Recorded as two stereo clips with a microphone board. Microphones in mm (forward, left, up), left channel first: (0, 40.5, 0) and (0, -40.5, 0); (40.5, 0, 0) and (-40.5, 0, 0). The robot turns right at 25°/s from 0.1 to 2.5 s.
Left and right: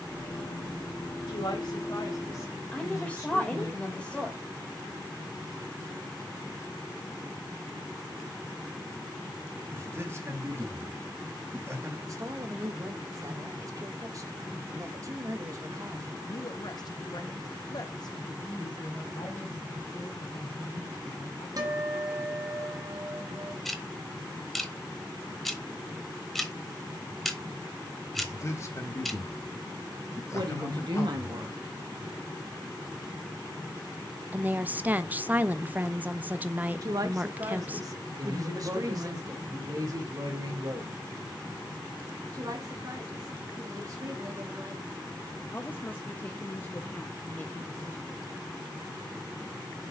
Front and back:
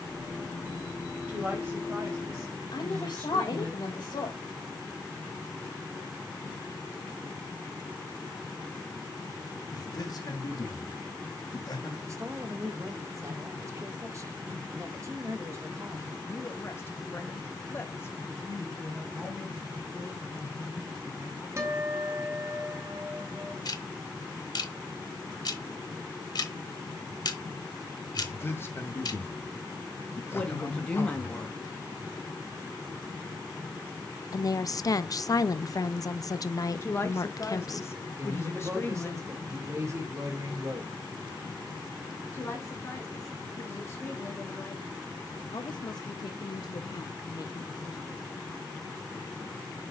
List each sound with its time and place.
1.3 s a woman speaking: 110° left, 3.5 m; by 3.7 s 140° left, 3.5 m
2.7 s a woman speaking: 10° left, 2 m
9.7 s a man speaking: 35° right, 1.7 m
12.1 s a woman speaking: 130° right, 1.1 m
16.2 s a woman speaking: 60° left, 1.0 m
18.3 s a woman speaking: 85° left, 3 m
21.6 s a guitar: 125° right, 1.2 m
23.6 s ticking: straight ahead, 1.0 m
28.1 s a man speaking: 50° left, 1.3 m
30.3 s a woman speaking: 70° right, 1.3 m
34.3 s a woman speaking: 25° right, 0.5 m
36.8 s a woman speaking: 55° right, 1.2 m
38.2 s a man speaking: 130° right, 2 m
42.3 s a woman speaking: 50° right, 1.9 m
45.5 s a woman speaking: 25° left, 0.7 m